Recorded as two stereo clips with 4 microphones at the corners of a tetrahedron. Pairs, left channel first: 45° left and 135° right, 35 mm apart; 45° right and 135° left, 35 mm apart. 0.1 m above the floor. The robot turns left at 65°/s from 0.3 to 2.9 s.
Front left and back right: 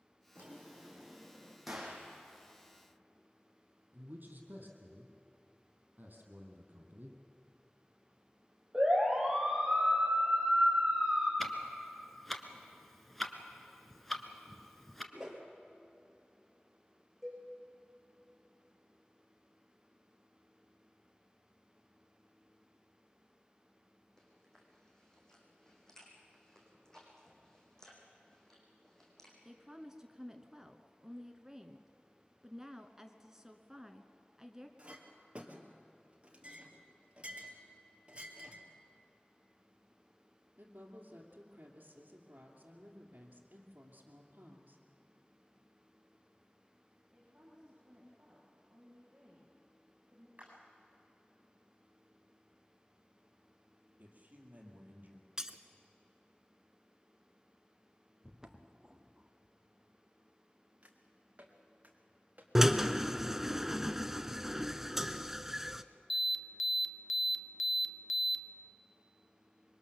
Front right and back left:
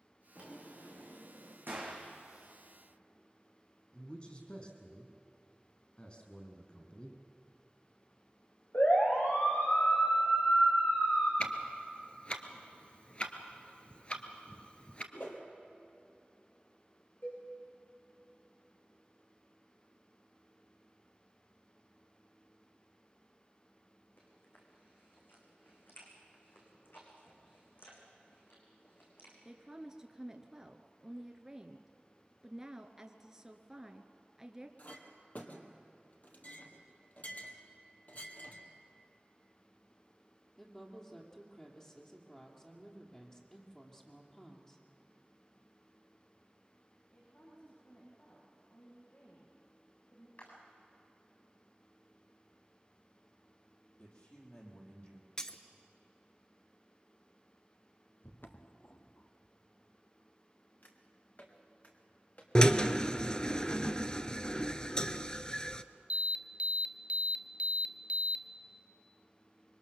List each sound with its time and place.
0.3 s a drawer: 165° right, 3 m; by 1.6 s 115° left, 3 m
1.7 s a gunshot: 145° left, 4.5 m; by 2.0 s 120° left, 4.5 m
3.9 s a man speaking: 100° right, 4 m
8.7 s a siren: 55° right, 5 m
11.4 s ticking: 35° right, 1.4 m
15.1 s a whoosh: 60° right, 2.5 m
17.2 s a cowbell: 40° right, 7.5 m
24.2 s chewing: 25° right, 4.5 m
29.4 s a woman speaking: 175° left, 1.1 m
34.8 s a clink: 80° right, 2 m
40.6 s a woman speaking: 110° right, 2.5 m
47.1 s a woman speaking: 65° right, 5.5 m
50.4 s a clap: 85° right, 8 m
54.0 s a man speaking: 90° right, 4 m
55.4 s breaking glass: 85° right, 0.9 m
58.2 s footsteps: 55° right, 1.8 m; by 62.5 s 85° right, 4 m
62.5 s a drill: 65° right, 0.7 m
66.1 s an alarm: 140° left, 0.9 m